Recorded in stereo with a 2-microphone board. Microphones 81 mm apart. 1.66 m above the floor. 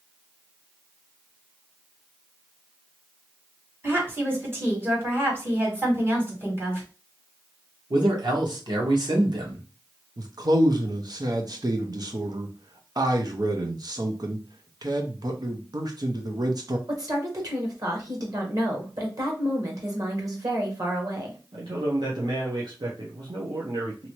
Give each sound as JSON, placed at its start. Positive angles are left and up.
{"t": 3.8, "sound": "a woman speaking", "side_deg": -30, "distance_m": 1.7}
{"t": 7.9, "sound": "a man speaking", "side_deg": -65, "distance_m": 1.3}
{"t": 10.2, "sound": "a man speaking", "side_deg": -55, "distance_m": 0.8}
{"t": 16.9, "sound": "a woman speaking", "side_deg": -50, "distance_m": 1.4}
{"t": 21.5, "sound": "a man speaking", "side_deg": -75, "distance_m": 1.0}